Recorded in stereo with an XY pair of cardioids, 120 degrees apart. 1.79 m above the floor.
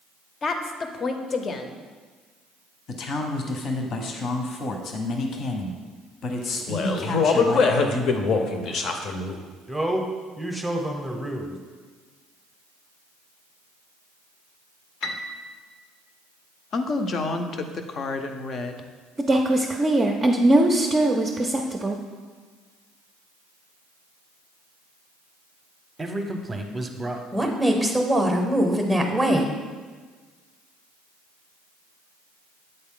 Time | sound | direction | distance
0.4 | a woman speaking | 40° left | 0.7 m
2.9 | a man speaking | 50° left | 0.9 m
6.7 | a man speaking | 60° left | 0.8 m
9.7 | a man speaking | straight ahead | 0.9 m
15.0 | a piano | 55° left | 0.7 m
16.7 | a woman speaking | 45° left | 0.6 m
19.2 | a woman speaking | 25° right | 0.5 m
26.0 | a man speaking | 20° right | 0.7 m
27.3 | a woman speaking | straight ahead | 0.8 m